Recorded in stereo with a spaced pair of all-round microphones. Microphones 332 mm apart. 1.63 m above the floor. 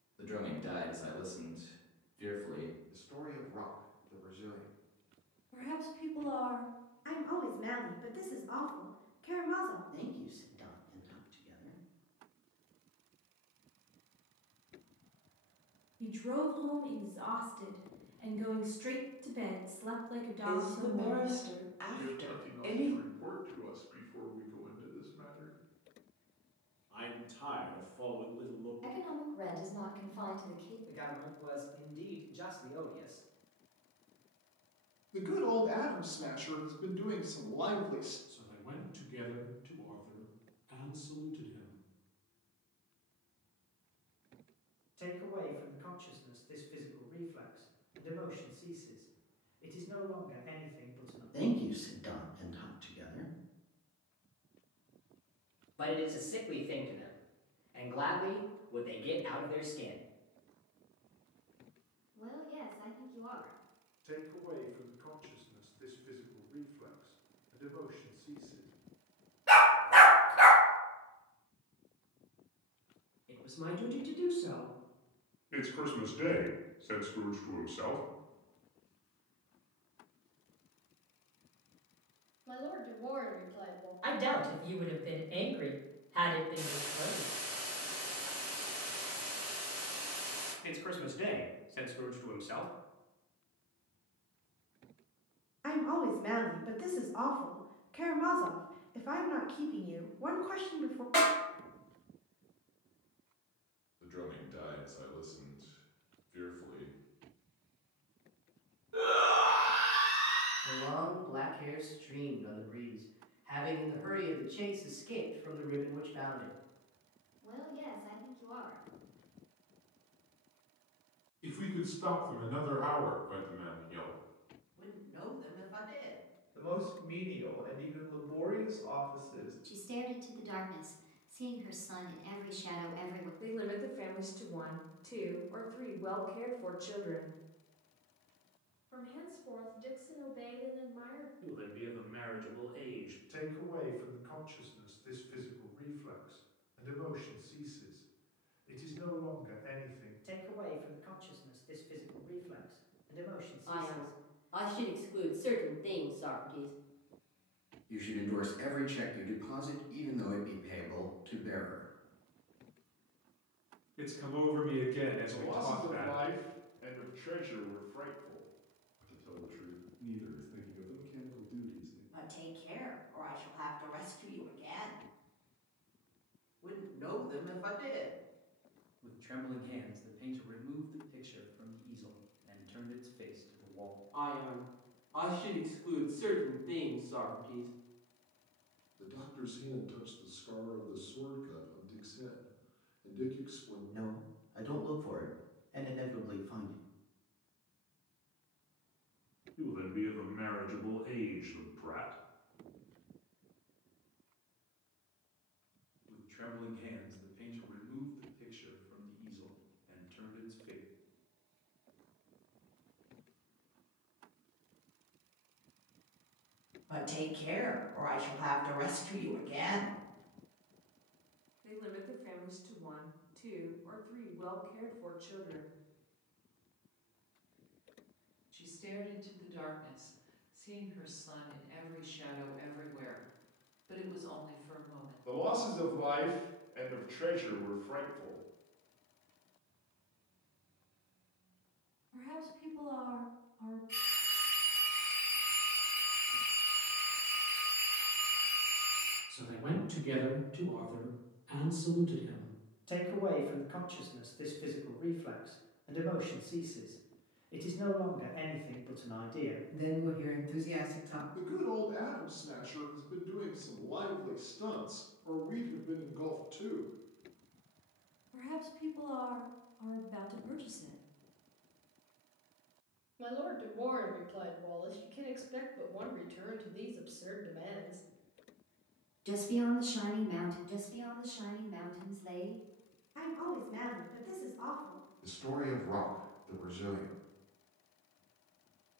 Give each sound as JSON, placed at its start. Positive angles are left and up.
{"t": 0.2, "sound": "a man speaking", "side_deg": 55, "distance_m": 0.9}
{"t": 2.9, "sound": "a man speaking", "side_deg": 80, "distance_m": 1.3}
{"t": 5.5, "sound": "a woman speaking", "side_deg": 20, "distance_m": 0.6}
{"t": 7.0, "sound": "a woman speaking", "side_deg": 35, "distance_m": 0.6}
{"t": 9.9, "sound": "a man speaking", "side_deg": 25, "distance_m": 1.4}
{"t": 16.0, "sound": "a woman speaking", "side_deg": -20, "distance_m": 0.5}
{"t": 20.4, "sound": "a woman speaking", "side_deg": 5, "distance_m": 0.8}
{"t": 21.9, "sound": "a man speaking", "side_deg": 50, "distance_m": 1.2}
{"t": 26.9, "sound": "a man speaking", "side_deg": 65, "distance_m": 1.0}
{"t": 28.8, "sound": "a woman speaking", "side_deg": 85, "distance_m": 1.6}
{"t": 30.9, "sound": "a man speaking", "side_deg": 30, "distance_m": 0.8}
{"t": 35.1, "sound": "a woman speaking", "side_deg": 80, "distance_m": 0.7}
{"t": 38.3, "sound": "a man speaking", "side_deg": 75, "distance_m": 1.0}
{"t": 45.0, "sound": "a man speaking", "side_deg": 55, "distance_m": 1.1}
{"t": 51.3, "sound": "a man speaking", "side_deg": 35, "distance_m": 1.0}
{"t": 55.8, "sound": "a man speaking", "side_deg": 50, "distance_m": 0.8}
{"t": 62.1, "sound": "a woman speaking", "side_deg": 40, "distance_m": 0.8}
{"t": 64.0, "sound": "a man speaking", "side_deg": -40, "distance_m": 0.7}
{"t": 69.5, "sound": "a dog barking", "side_deg": 0, "distance_m": 1.4}
{"t": 73.3, "sound": "a woman speaking", "side_deg": 55, "distance_m": 0.9}
{"t": 75.5, "sound": "a man speaking", "side_deg": 30, "distance_m": 0.8}
{"t": 82.5, "sound": "a woman speaking", "side_deg": 25, "distance_m": 1.0}
{"t": 84.0, "sound": "a woman speaking", "side_deg": 70, "distance_m": 1.2}
{"t": 86.6, "sound": "a hiss", "side_deg": 60, "distance_m": 1.4}
{"t": 90.6, "sound": "a man speaking", "side_deg": 80, "distance_m": 0.6}
{"t": 95.6, "sound": "a woman speaking", "side_deg": 5, "distance_m": 0.6}
{"t": 101.1, "sound": "a snare drum", "side_deg": 90, "distance_m": 1.1}
{"t": 104.0, "sound": "a man speaking", "side_deg": 30, "distance_m": 0.8}
{"t": 108.9, "sound": "a shout", "side_deg": -55, "distance_m": 0.7}
{"t": 110.6, "sound": "a man speaking", "side_deg": 85, "distance_m": 1.8}
{"t": 117.4, "sound": "a woman speaking", "side_deg": 30, "distance_m": 1.3}
{"t": 121.4, "sound": "a man speaking", "side_deg": 70, "distance_m": 1.4}
{"t": 124.8, "sound": "a woman speaking", "side_deg": 75, "distance_m": 1.9}
{"t": 126.5, "sound": "a woman speaking", "side_deg": 25, "distance_m": 1.1}
{"t": 129.6, "sound": "a woman speaking", "side_deg": -50, "distance_m": 0.6}
{"t": 133.4, "sound": "a woman speaking", "side_deg": 10, "distance_m": 0.6}
{"t": 138.9, "sound": "a woman speaking", "side_deg": 65, "distance_m": 0.9}
{"t": 141.4, "sound": "a man speaking", "side_deg": -40, "distance_m": 0.6}
{"t": 143.3, "sound": "a man speaking", "side_deg": 50, "distance_m": 1.5}
{"t": 150.2, "sound": "a man speaking", "side_deg": 60, "distance_m": 1.0}
{"t": 153.7, "sound": "a man speaking", "side_deg": 20, "distance_m": 0.7}
{"t": 157.9, "sound": "a man speaking", "side_deg": 60, "distance_m": 0.8}
{"t": 164.0, "sound": "a man speaking", "side_deg": 20, "distance_m": 1.2}
{"t": 165.3, "sound": "a man speaking", "side_deg": 55, "distance_m": 0.5}
{"t": 169.0, "sound": "a man speaking", "side_deg": 15, "distance_m": 0.9}
{"t": 172.1, "sound": "a woman speaking", "side_deg": 70, "distance_m": 1.3}
{"t": 176.6, "sound": "a woman speaking", "side_deg": 55, "distance_m": 1.2}
{"t": 179.0, "sound": "a man speaking", "side_deg": -10, "distance_m": 0.6}
{"t": 184.1, "sound": "a man speaking", "side_deg": 70, "distance_m": 1.3}
{"t": 189.0, "sound": "a man speaking", "side_deg": 55, "distance_m": 0.8}
{"t": 193.9, "sound": "a man speaking", "side_deg": 80, "distance_m": 1.4}
{"t": 199.6, "sound": "a man speaking", "side_deg": 55, "distance_m": 0.6}
{"t": 206.1, "sound": "a man speaking", "side_deg": 60, "distance_m": 0.8}
{"t": 216.9, "sound": "a woman speaking", "side_deg": 70, "distance_m": 1.4}
{"t": 221.6, "sound": "a woman speaking", "side_deg": -70, "distance_m": 0.7}
{"t": 228.5, "sound": "a woman speaking", "side_deg": 30, "distance_m": 1.5}
{"t": 235.2, "sound": "a man speaking", "side_deg": 25, "distance_m": 1.3}
{"t": 242.1, "sound": "a woman speaking", "side_deg": 80, "distance_m": 1.9}
{"t": 243.9, "sound": "a phone ringing", "side_deg": 70, "distance_m": 1.8}
{"t": 249.3, "sound": "a man speaking", "side_deg": 40, "distance_m": 1.4}
{"t": 252.9, "sound": "a man speaking", "side_deg": 15, "distance_m": 0.8}
{"t": 259.7, "sound": "a man speaking", "side_deg": 75, "distance_m": 1.8}
{"t": 261.3, "sound": "a woman speaking", "side_deg": 60, "distance_m": 0.6}
{"t": 268.3, "sound": "a woman speaking", "side_deg": 65, "distance_m": 0.5}
{"t": 273.2, "sound": "a woman speaking", "side_deg": -20, "distance_m": 0.5}
{"t": 279.2, "sound": "a woman speaking", "side_deg": 45, "distance_m": 0.7}
{"t": 280.7, "sound": "a woman speaking", "side_deg": 90, "distance_m": 1.3}
{"t": 283.1, "sound": "a woman speaking", "side_deg": 60, "distance_m": 0.9}
{"t": 285.2, "sound": "a man speaking", "side_deg": 65, "distance_m": 1.1}